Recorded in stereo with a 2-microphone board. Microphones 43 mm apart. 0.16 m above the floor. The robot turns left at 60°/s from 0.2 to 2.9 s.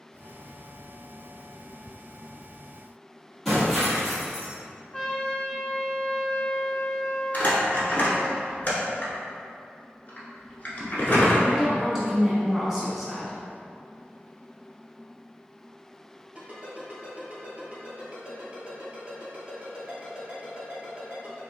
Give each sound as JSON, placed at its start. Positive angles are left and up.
{"t": 3.5, "sound": "breaking glass", "side_deg": 5, "distance_m": 1.7}
{"t": 4.9, "sound": "a trumpet", "side_deg": 15, "distance_m": 0.6}
{"t": 7.3, "sound": "crumpling", "side_deg": 40, "distance_m": 0.9}
{"t": 11.5, "sound": "a woman speaking", "side_deg": -5, "distance_m": 1.1}
{"t": 16.4, "sound": "a ringtone", "side_deg": -25, "distance_m": 1.7}